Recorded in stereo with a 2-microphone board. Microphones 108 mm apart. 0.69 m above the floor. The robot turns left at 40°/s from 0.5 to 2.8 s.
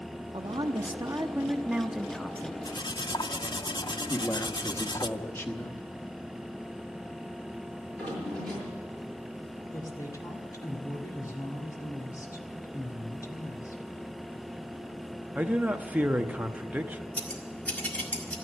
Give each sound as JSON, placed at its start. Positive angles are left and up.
{"t": 0.3, "sound": "a woman speaking", "azimuth_deg": -120, "distance_m": 0.8}
{"t": 2.6, "sound": "cutlery clinking", "side_deg": 35, "distance_m": 0.5}
{"t": 4.1, "sound": "a man speaking", "side_deg": 25, "distance_m": 1.1}
{"t": 7.9, "sound": "a drawer", "side_deg": 15, "distance_m": 7.0}
{"t": 9.7, "sound": "a woman speaking", "side_deg": 35, "distance_m": 1.8}
{"t": 15.3, "sound": "a man speaking", "side_deg": -15, "distance_m": 0.6}
{"t": 17.2, "sound": "scissors", "side_deg": 15, "distance_m": 1.7}